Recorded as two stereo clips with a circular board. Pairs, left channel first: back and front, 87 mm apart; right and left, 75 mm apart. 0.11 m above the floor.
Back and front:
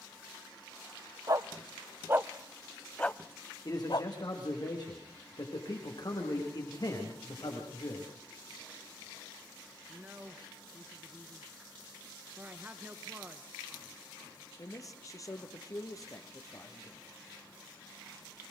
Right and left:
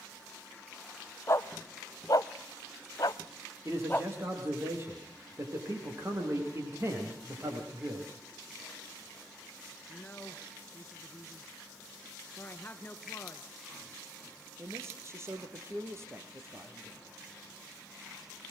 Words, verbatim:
It is a just observation that the people commonly intend the public good. No, Missus Abuzi, for I have no claws. In this, she showed the peculiar strength that God gave.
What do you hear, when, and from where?
1.3 s a dog barking: 40° right, 1.0 m; by 4.1 s 155° right, 0.8 m
3.6 s a man speaking: 145° left, 9.5 m
9.9 s a woman speaking: 50° right, 1.6 m
14.6 s a man speaking: 140° left, 3 m